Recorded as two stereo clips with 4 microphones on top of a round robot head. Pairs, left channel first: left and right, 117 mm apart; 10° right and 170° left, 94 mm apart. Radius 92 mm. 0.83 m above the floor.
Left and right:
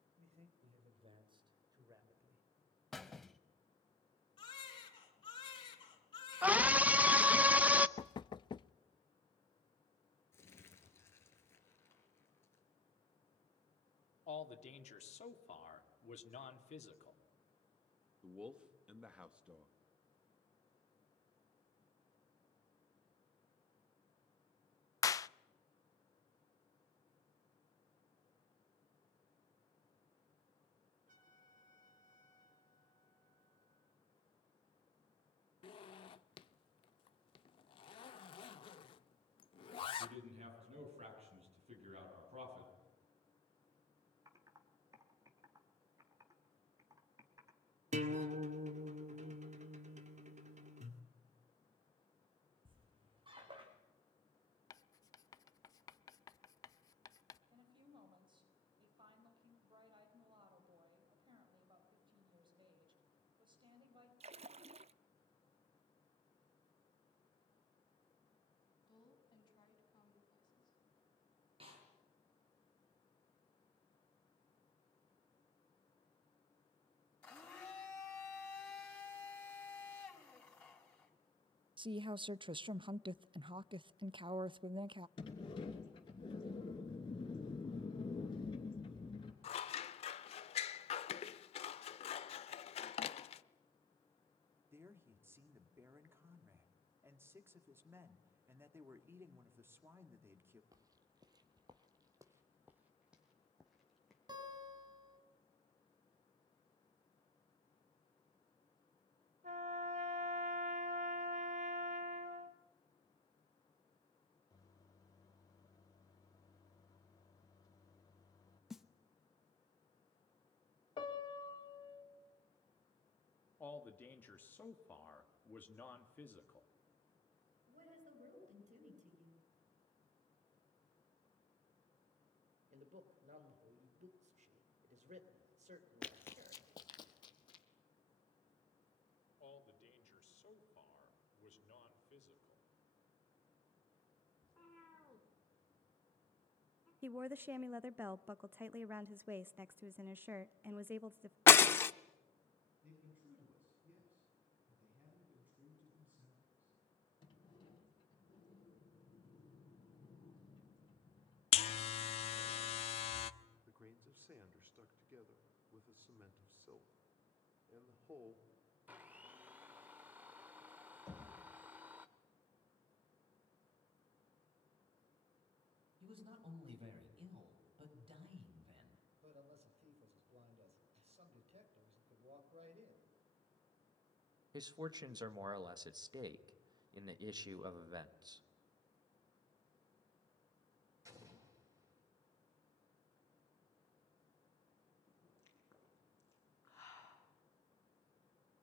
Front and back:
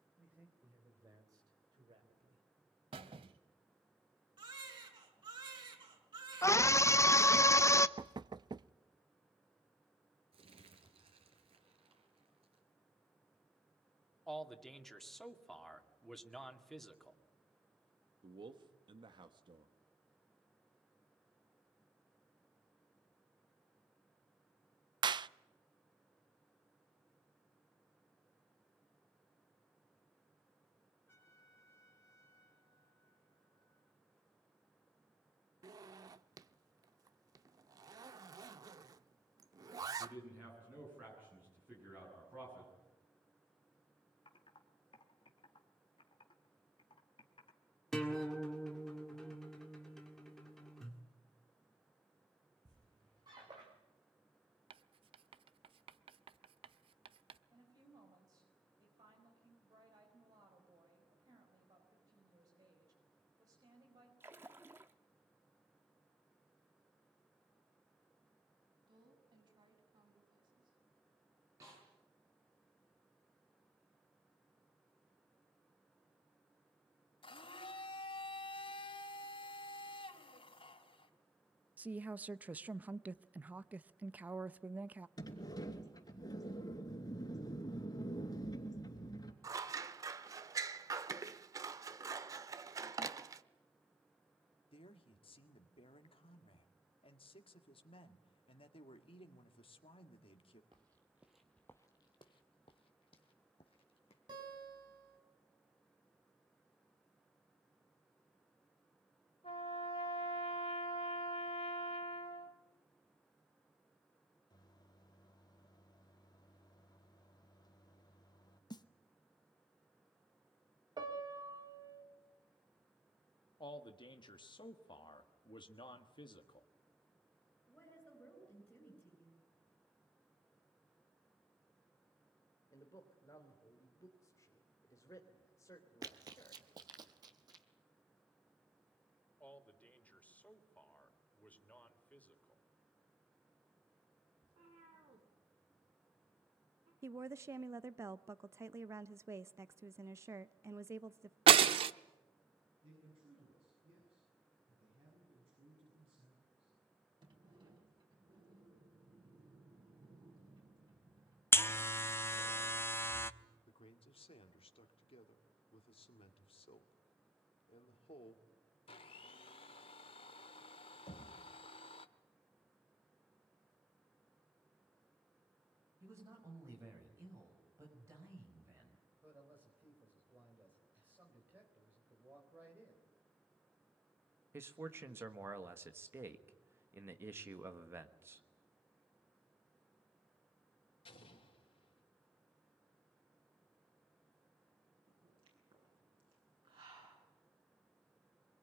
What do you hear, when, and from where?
0.2 s a man speaking: 110° right, 4 m; by 2.5 s 165° right, 3 m
2.9 s a squeak: 175° left, 0.8 m
4.4 s a baby crying: 135° left, 5.5 m
6.4 s a scream: 25° right, 0.7 m
8.0 s knocking: 135° left, 0.6 m
10.3 s crumpling: 160° left, 4 m
14.3 s a man speaking: 75° left, 2 m
18.2 s a man speaking: 170° right, 1.3 m
25.0 s a clap: 145° left, 0.6 m
31.1 s a trumpet: 85° right, 7.5 m
35.6 s a zipper: 125° left, 0.6 m
40.0 s a man speaking: 115° right, 8.5 m
44.2 s typing on a keyboard: 30° right, 2.0 m
47.9 s a guitar: 95° right, 1.9 m
52.6 s a squeak: 135° right, 3.5 m
54.7 s writing: 150° left, 0.7 m
57.5 s a woman speaking: 135° right, 5 m
64.2 s a splash: 115° right, 0.5 m
68.9 s a woman speaking: 140° left, 6.5 m
71.6 s a snare drum: 125° right, 10 m
77.2 s a blender: 10° left, 4 m
81.8 s a woman speaking: 120° right, 0.5 m
85.2 s a sliding door: 30° left, 2.5 m
89.4 s scissors: 120° left, 0.9 m
94.7 s a man speaking: 20° right, 1.9 m
100.7 s footsteps: 140° right, 1.1 m; by 104.2 s straight ahead, 2 m
104.3 s a guitar: 140° right, 4 m
109.4 s a trumpet: 55° right, 1.4 m
114.5 s a microwave: 30° left, 1.8 m
118.7 s a snare drum: 5° right, 1.1 m
121.0 s a piano: 130° left, 2.5 m
123.6 s a man speaking: 15° left, 1.3 m
127.7 s a woman speaking: 90° right, 9.5 m
132.7 s a man speaking: 70° right, 3.5 m
136.0 s running footsteps: 165° left, 0.9 m; by 137.7 s 130° left, 1.9 m
139.4 s a man speaking: 65° left, 2.5 m
144.4 s a cat meowing: 170° left, 5.5 m
147.0 s a woman speaking: 150° right, 0.6 m
151.5 s breaking glass: 160° left, 0.7 m
152.8 s a man speaking: 165° right, 7.5 m
157.2 s a sliding door: 135° left, 4.5 m
161.5 s a buzzer: 55° left, 0.9 m
163.7 s a man speaking: 15° right, 2 m
168.9 s a blender: 10° right, 0.6 m
171.1 s knocking: 5° left, 3 m
176.0 s a man speaking: 125° right, 6 m
179.2 s a man speaking: 115° right, 4 m
184.5 s a man speaking: 130° right, 1.4 m
191.1 s an explosion: 25° right, 4 m
195.1 s a pop: 155° left, 10 m